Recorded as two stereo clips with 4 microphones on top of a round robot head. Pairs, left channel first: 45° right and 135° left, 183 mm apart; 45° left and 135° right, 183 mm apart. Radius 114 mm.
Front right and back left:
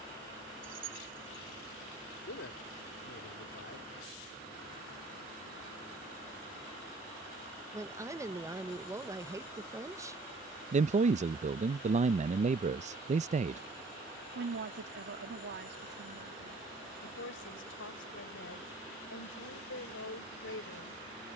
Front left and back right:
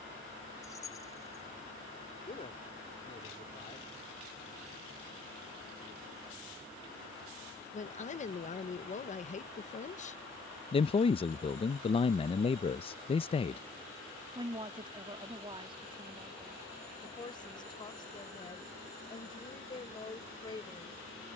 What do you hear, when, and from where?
0.6 s keys jangling: 115° left
2.3 s a man speaking: 20° right
7.7 s a woman speaking: 70° left
10.7 s a man speaking: 95° left
14.3 s a woman speaking: 160° left
17.0 s a woman speaking: 25° right